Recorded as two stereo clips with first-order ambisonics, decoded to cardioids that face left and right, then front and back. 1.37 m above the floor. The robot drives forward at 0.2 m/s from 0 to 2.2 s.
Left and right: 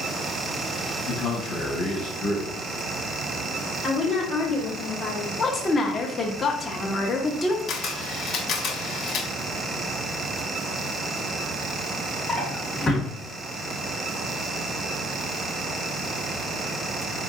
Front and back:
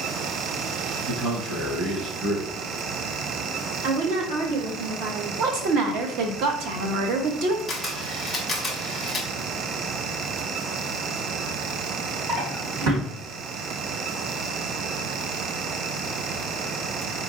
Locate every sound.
1.1 s a man speaking: 125° left, 1.3 m; by 2.5 s 135° left, 1.4 m
3.8 s a woman speaking: 160° left, 1.3 m
5.4 s a woman speaking: 160° left, 0.6 m
7.7 s a camera shutter: 80° left, 0.7 m
12.3 s a drawer: 170° left, 1.6 m